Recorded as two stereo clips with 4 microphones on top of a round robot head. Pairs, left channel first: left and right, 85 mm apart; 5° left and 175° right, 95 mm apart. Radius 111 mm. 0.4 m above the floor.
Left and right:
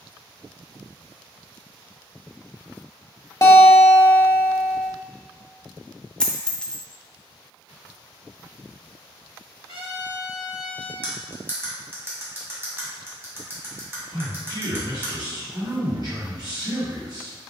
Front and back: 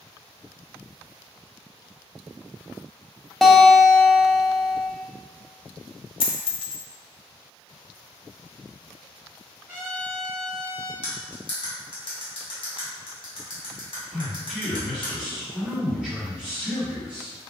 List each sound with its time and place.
3.4 s a guitar: 90° left, 0.9 m
6.2 s a dropped coin: 10° left, 0.8 m
9.7 s a trumpet: 105° right, 1.4 m
11.0 s cutlery clinking: 25° right, 1.8 m
14.1 s a man speaking: 95° right, 1.9 m